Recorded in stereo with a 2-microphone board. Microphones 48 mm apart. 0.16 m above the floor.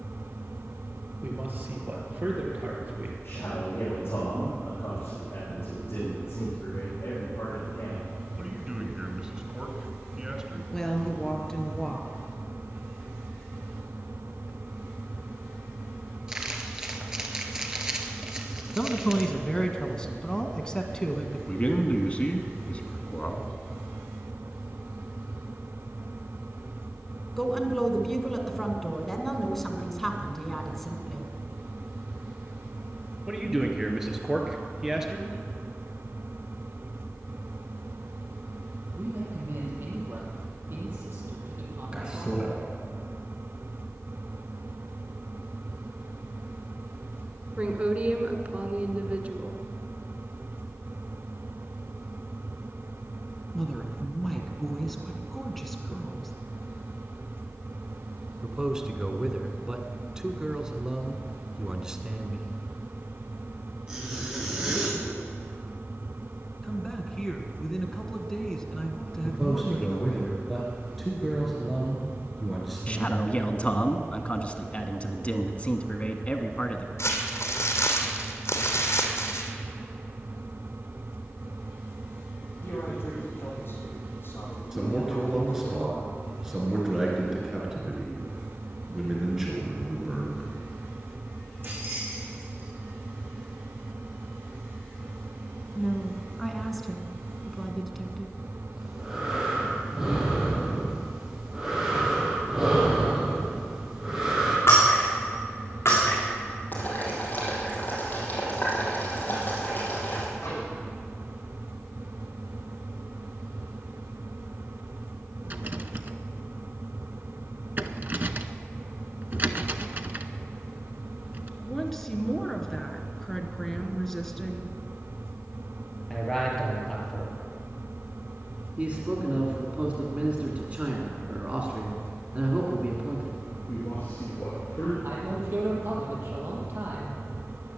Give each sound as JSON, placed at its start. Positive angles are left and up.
{"t": 1.2, "sound": "a man speaking", "side_deg": -45, "distance_m": 3.0}
{"t": 3.2, "sound": "a man speaking", "side_deg": 55, "distance_m": 7.5}
{"t": 8.4, "sound": "a man speaking", "side_deg": -20, "distance_m": 1.9}
{"t": 10.7, "sound": "a woman speaking", "side_deg": 10, "distance_m": 2.5}
{"t": 16.3, "sound": "crumpling", "side_deg": -15, "distance_m": 1.8}
{"t": 18.8, "sound": "a man speaking", "side_deg": 15, "distance_m": 1.2}
{"t": 21.5, "sound": "a man speaking", "side_deg": 30, "distance_m": 1.2}
{"t": 27.4, "sound": "a woman speaking", "side_deg": 5, "distance_m": 1.6}
{"t": 33.3, "sound": "a man speaking", "side_deg": -10, "distance_m": 2.0}
{"t": 39.0, "sound": "a man speaking", "side_deg": -55, "distance_m": 4.0}
{"t": 41.9, "sound": "a man speaking", "side_deg": -20, "distance_m": 1.8}
{"t": 47.6, "sound": "a woman speaking", "side_deg": -30, "distance_m": 1.6}
{"t": 53.5, "sound": "a woman speaking", "side_deg": 0, "distance_m": 1.4}
{"t": 58.4, "sound": "a man speaking", "side_deg": -15, "distance_m": 1.4}
{"t": 63.9, "sound": "a zipper", "side_deg": -20, "distance_m": 6.0}
{"t": 66.6, "sound": "a man speaking", "side_deg": 10, "distance_m": 1.6}
{"t": 69.2, "sound": "a man speaking", "side_deg": -5, "distance_m": 2.5}
{"t": 72.9, "sound": "a man speaking", "side_deg": 30, "distance_m": 1.1}
{"t": 77.0, "sound": "crumpling", "side_deg": 80, "distance_m": 2.0}
{"t": 82.6, "sound": "a man speaking", "side_deg": 55, "distance_m": 5.0}
{"t": 84.7, "sound": "a man speaking", "side_deg": -10, "distance_m": 2.5}
{"t": 91.6, "sound": "keys jangling", "side_deg": -50, "distance_m": 6.5}
{"t": 95.8, "sound": "a woman speaking", "side_deg": 0, "distance_m": 1.6}
{"t": 98.8, "sound": "breathing", "side_deg": -15, "distance_m": 4.5}
{"t": 104.7, "sound": "breaking glass", "side_deg": 65, "distance_m": 7.0}
{"t": 106.7, "sound": "boiling", "side_deg": 40, "distance_m": 4.0}
{"t": 110.4, "sound": "a microwave", "side_deg": 75, "distance_m": 7.0}
{"t": 115.4, "sound": "a rattle", "side_deg": -45, "distance_m": 0.7}
{"t": 121.6, "sound": "a woman speaking", "side_deg": 5, "distance_m": 1.7}
{"t": 126.1, "sound": "a man speaking", "side_deg": 5, "distance_m": 3.5}
{"t": 128.8, "sound": "a man speaking", "side_deg": -30, "distance_m": 1.8}
{"t": 133.7, "sound": "a man speaking", "side_deg": 45, "distance_m": 3.0}
{"t": 135.0, "sound": "a man speaking", "side_deg": -60, "distance_m": 5.0}